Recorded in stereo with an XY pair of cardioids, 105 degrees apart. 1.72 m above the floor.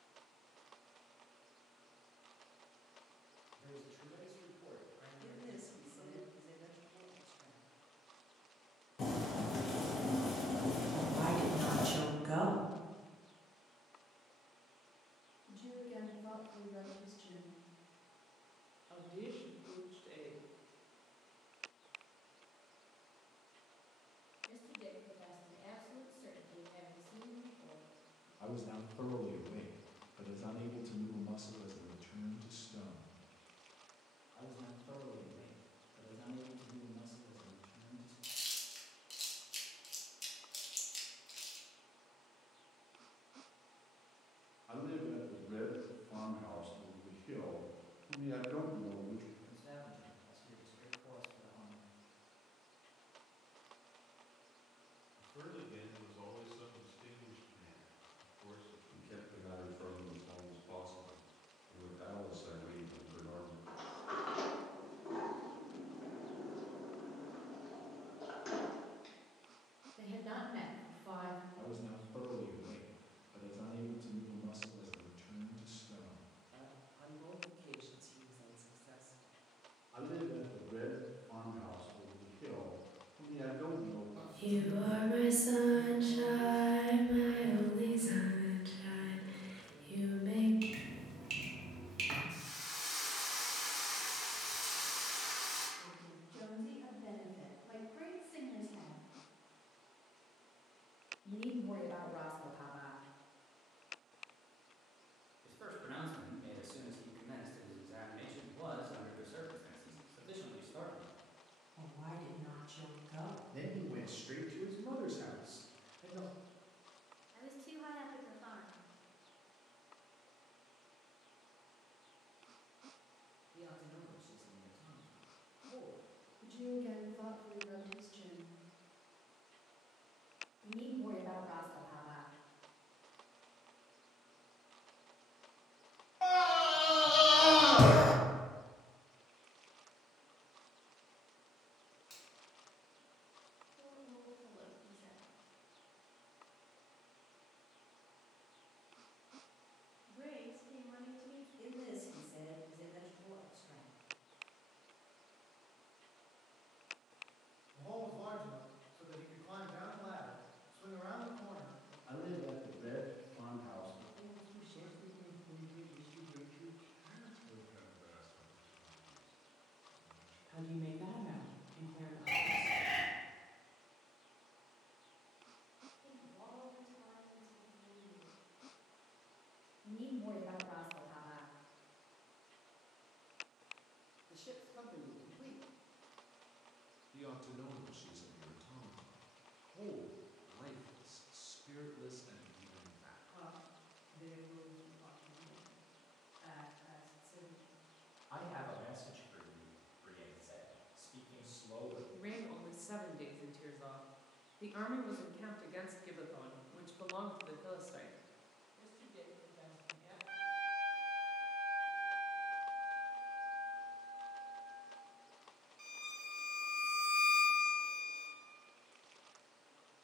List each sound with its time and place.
3.6 s a man speaking: 5° left, 1.4 m
5.2 s a woman speaking: 35° right, 0.6 m
9.0 s boiling: 60° left, 0.7 m
10.9 s a woman speaking: 35° right, 0.9 m
15.5 s a woman speaking: 60° left, 0.9 m
18.9 s a woman speaking: 15° right, 0.8 m
24.5 s a woman speaking: 65° left, 0.8 m
28.4 s a man speaking: 60° left, 0.5 m
34.3 s a man speaking: 40° left, 1.2 m
38.2 s chewing: 25° left, 0.7 m
44.7 s a man speaking: 5° right, 0.8 m
49.4 s a man speaking: 60° left, 1.2 m
55.2 s a man speaking: 50° left, 1.0 m
58.9 s a man speaking: 60° left, 1.2 m
63.7 s a sliding door: 45° left, 0.9 m
70.0 s a woman speaking: 35° right, 0.8 m
71.6 s a man speaking: 15° left, 0.8 m
76.5 s a woman speaking: 65° right, 0.5 m
79.9 s a man speaking: 15° right, 0.8 m
84.2 s singing: 50° right, 0.8 m
90.6 s dripping: 70° right, 0.7 m
92.3 s a drill: 70° left, 1.1 m
95.8 s a woman speaking: 35° left, 1.0 m
101.2 s a woman speaking: 45° left, 0.7 m
105.5 s a man speaking: 45° right, 0.7 m
111.8 s a woman speaking: 5° left, 1.4 m
113.5 s a man speaking: 40° right, 0.6 m
117.3 s a woman speaking: 25° right, 0.7 m
123.5 s a man speaking: 20° right, 0.5 m
126.4 s a woman speaking: 10° right, 0.9 m
130.6 s a woman speaking: straight ahead, 1.1 m
136.2 s a scream: 45° left, 0.5 m
142.1 s a finger snap: 20° left, 1.3 m
143.8 s a woman speaking: 10° right, 1.0 m
150.1 s a woman speaking: 5° right, 0.6 m
151.6 s a woman speaking: 35° left, 1.1 m
157.7 s a man speaking: 5° right, 1.1 m
162.1 s a man speaking: 70° left, 1.4 m
164.2 s a man speaking: 45° right, 0.6 m
170.5 s a woman speaking: 10° left, 1.1 m
172.3 s a bird: 40° left, 1.2 m
176.0 s a woman speaking: straight ahead, 1.2 m
179.8 s a woman speaking: 50° left, 0.8 m
184.3 s a man speaking: 15° left, 0.7 m
187.1 s a man speaking: 10° right, 0.6 m
193.3 s a woman speaking: 70° left, 1.4 m
198.3 s a man speaking: 60° left, 0.9 m
202.1 s a woman speaking: 20° left, 0.5 m
208.8 s a woman speaking: 35° right, 0.9 m
210.3 s a trumpet: 65° right, 0.6 m
215.8 s a violin: 60° right, 0.7 m